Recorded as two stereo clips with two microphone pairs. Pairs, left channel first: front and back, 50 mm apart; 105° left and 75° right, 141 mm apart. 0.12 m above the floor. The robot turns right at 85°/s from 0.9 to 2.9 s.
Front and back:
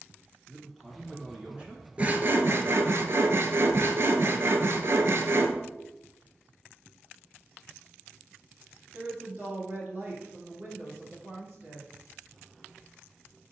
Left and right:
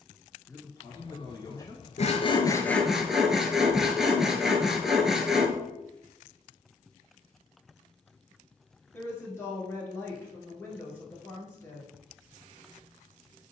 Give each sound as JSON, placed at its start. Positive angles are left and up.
{"t": 0.5, "sound": "a man speaking", "azimuth_deg": 70, "distance_m": 1.1}
{"t": 2.0, "sound": "sawing", "azimuth_deg": 120, "distance_m": 0.6}
{"t": 8.9, "sound": "a woman speaking", "azimuth_deg": 170, "distance_m": 1.7}